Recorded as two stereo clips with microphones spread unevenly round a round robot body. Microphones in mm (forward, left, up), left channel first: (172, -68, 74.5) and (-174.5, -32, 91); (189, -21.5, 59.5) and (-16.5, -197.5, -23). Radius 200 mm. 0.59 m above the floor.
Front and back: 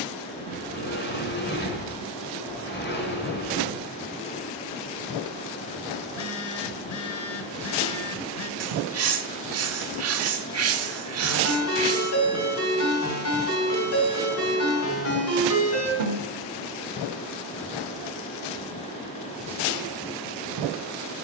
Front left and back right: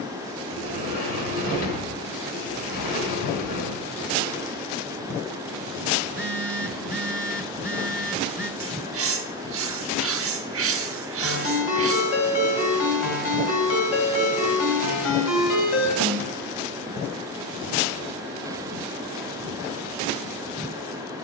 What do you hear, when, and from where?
0.5 s a sliding door: 55° left, 1.3 m
6.0 s a phone buzzing: 45° right, 1.1 m
8.6 s a bird: 140° right, 0.9 m
11.2 s a ringtone: 45° left, 2.5 m
16.0 s a snare drum: 155° right, 1.5 m